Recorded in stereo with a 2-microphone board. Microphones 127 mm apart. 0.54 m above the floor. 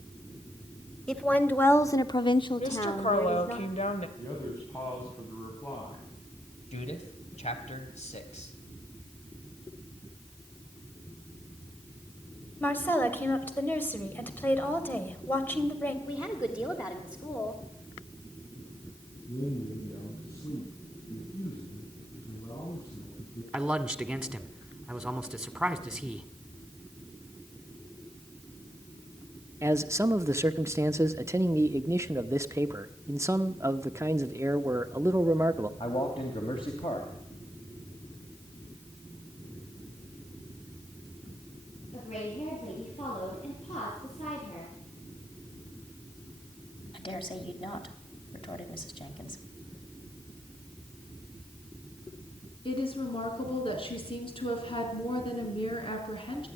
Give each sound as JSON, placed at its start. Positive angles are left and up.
{"t": 1.1, "sound": "a woman speaking", "side_deg": 10, "distance_m": 2.0}
{"t": 2.6, "sound": "a woman speaking", "side_deg": 65, "distance_m": 2.5}
{"t": 4.2, "sound": "a man speaking", "side_deg": 20, "distance_m": 4.5}
{"t": 6.7, "sound": "a man speaking", "side_deg": 65, "distance_m": 3.5}
{"t": 12.6, "sound": "a woman speaking", "side_deg": 15, "distance_m": 2.5}
{"t": 16.1, "sound": "a woman speaking", "side_deg": 30, "distance_m": 2.0}
{"t": 19.3, "sound": "a man speaking", "side_deg": 35, "distance_m": 6.5}
{"t": 23.5, "sound": "a man speaking", "side_deg": -5, "distance_m": 1.6}
{"t": 29.6, "sound": "a man speaking", "side_deg": -25, "distance_m": 0.9}
{"t": 35.8, "sound": "a man speaking", "side_deg": 45, "distance_m": 3.0}
{"t": 41.9, "sound": "a woman speaking", "side_deg": 65, "distance_m": 10.0}
{"t": 46.9, "sound": "a woman speaking", "side_deg": 45, "distance_m": 3.0}
{"t": 52.6, "sound": "a woman speaking", "side_deg": 45, "distance_m": 5.5}